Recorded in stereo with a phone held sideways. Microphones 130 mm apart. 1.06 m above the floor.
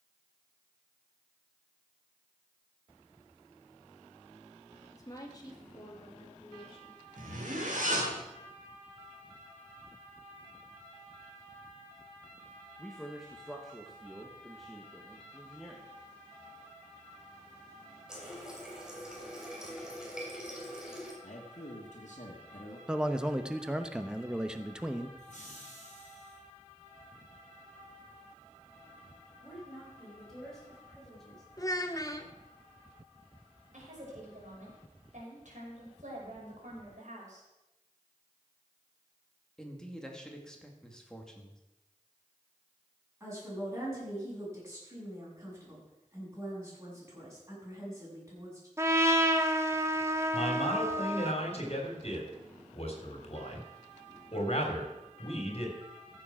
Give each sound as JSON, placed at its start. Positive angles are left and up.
{"t": 4.9, "sound": "a woman speaking", "side_deg": 25, "distance_m": 2.0}
{"t": 7.2, "sound": "a zipper", "side_deg": -75, "distance_m": 3.0}
{"t": 12.8, "sound": "a man speaking", "side_deg": 0, "distance_m": 1.4}
{"t": 18.1, "sound": "a running tap", "side_deg": -5, "distance_m": 3.5}
{"t": 21.2, "sound": "a man speaking", "side_deg": 65, "distance_m": 1.8}
{"t": 22.9, "sound": "a man speaking", "side_deg": -5, "distance_m": 0.9}
{"t": 25.2, "sound": "laughter", "side_deg": 45, "distance_m": 3.0}
{"t": 29.4, "sound": "a woman speaking", "side_deg": 5, "distance_m": 6.0}
{"t": 31.6, "sound": "a child speaking", "side_deg": 25, "distance_m": 1.3}
{"t": 33.7, "sound": "a woman speaking", "side_deg": -70, "distance_m": 5.5}
{"t": 39.6, "sound": "a man speaking", "side_deg": 5, "distance_m": 2.5}
{"t": 43.2, "sound": "a woman speaking", "side_deg": -20, "distance_m": 7.5}
{"t": 48.8, "sound": "a trumpet", "side_deg": -20, "distance_m": 1.0}
{"t": 50.3, "sound": "a man speaking", "side_deg": 50, "distance_m": 3.5}